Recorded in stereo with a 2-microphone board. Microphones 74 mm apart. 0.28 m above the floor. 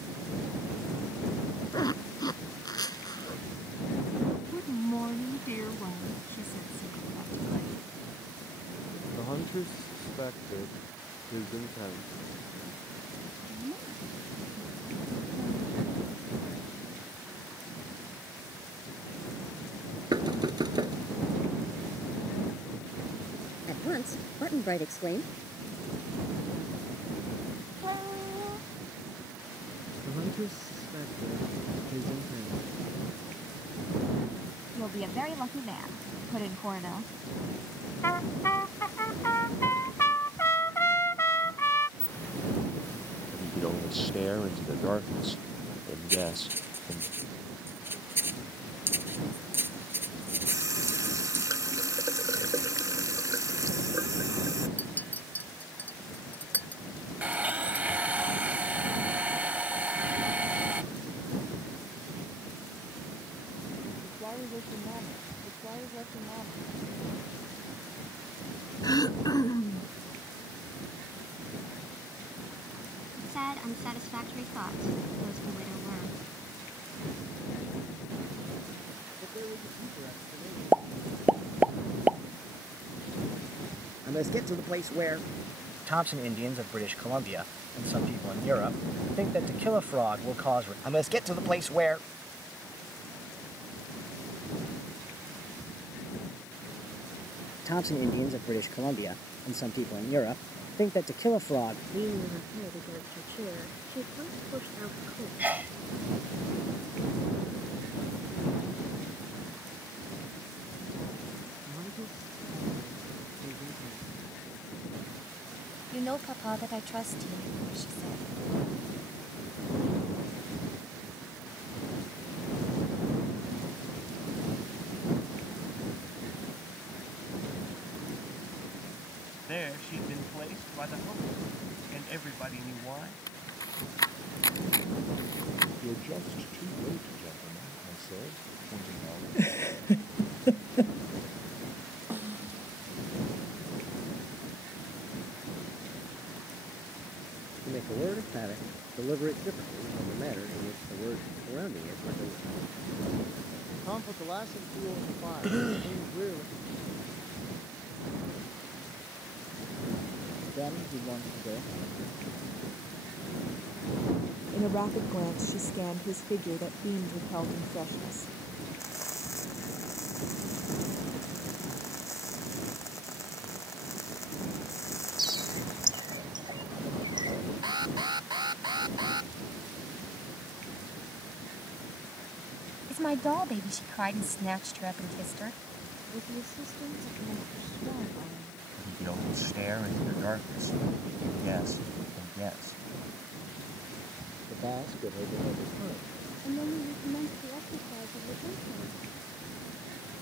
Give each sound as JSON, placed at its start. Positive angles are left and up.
{"t": 1.7, "sound": "a zipper", "side_deg": 65}
{"t": 4.5, "sound": "a woman speaking", "side_deg": 30}
{"t": 9.2, "sound": "a man speaking", "side_deg": 70}
{"t": 13.5, "sound": "a woman speaking", "side_deg": -75}
{"t": 20.1, "sound": "knocking", "side_deg": -75}
{"t": 23.7, "sound": "a woman speaking", "side_deg": 45}
{"t": 27.8, "sound": "a cat meowing", "side_deg": -70}
{"t": 30.1, "sound": "a man speaking", "side_deg": -60}
{"t": 34.8, "sound": "a woman speaking", "side_deg": 0}
{"t": 38.0, "sound": "a trumpet", "side_deg": 35}
{"t": 42.0, "sound": "a hiss", "side_deg": 30}
{"t": 43.3, "sound": "a man speaking", "side_deg": 5}
{"t": 46.1, "sound": "writing", "side_deg": -30}
{"t": 50.5, "sound": "a running tap", "side_deg": -50}
{"t": 54.8, "sound": "a clink", "side_deg": 25}
{"t": 57.2, "sound": "a blender", "side_deg": -20}
{"t": 64.0, "sound": "a woman speaking", "side_deg": 0}
{"t": 68.8, "sound": "throat clearing", "side_deg": 60}
{"t": 73.2, "sound": "a woman speaking", "side_deg": -15}
{"t": 79.2, "sound": "a man speaking", "side_deg": -80}
{"t": 80.7, "sound": "a pop", "side_deg": -20}
{"t": 84.0, "sound": "a man speaking", "side_deg": -45}
{"t": 85.9, "sound": "a man speaking", "side_deg": -20}
{"t": 90.8, "sound": "a man speaking", "side_deg": 0}
{"t": 97.7, "sound": "a man speaking", "side_deg": 50}
{"t": 101.9, "sound": "a woman speaking", "side_deg": -35}
{"t": 105.4, "sound": "a sneeze", "side_deg": -25}
{"t": 111.7, "sound": "a man speaking", "side_deg": -60}
{"t": 115.9, "sound": "a woman speaking", "side_deg": 0}
{"t": 129.5, "sound": "a man speaking", "side_deg": 15}
{"t": 133.3, "sound": "a camera shutter", "side_deg": 55}
{"t": 135.8, "sound": "a man speaking", "side_deg": 5}
{"t": 139.3, "sound": "a giggle", "side_deg": 35}
{"t": 142.1, "sound": "a snare drum", "side_deg": -25}
{"t": 147.7, "sound": "a man speaking", "side_deg": -25}
{"t": 153.8, "sound": "a man speaking", "side_deg": 5}
{"t": 155.4, "sound": "a cough", "side_deg": -5}
{"t": 160.6, "sound": "a man speaking", "side_deg": 15}
{"t": 164.5, "sound": "a woman speaking", "side_deg": 40}
{"t": 168.8, "sound": "frying", "side_deg": 40}
{"t": 175.2, "sound": "a bird", "side_deg": -85}
{"t": 177.6, "sound": "an alarm", "side_deg": -75}
{"t": 182.9, "sound": "a woman speaking", "side_deg": 0}
{"t": 186.1, "sound": "a woman speaking", "side_deg": -60}
{"t": 188.8, "sound": "a man speaking", "side_deg": -45}
{"t": 194.5, "sound": "a man speaking", "side_deg": -65}
{"t": 196.4, "sound": "a woman speaking", "side_deg": 50}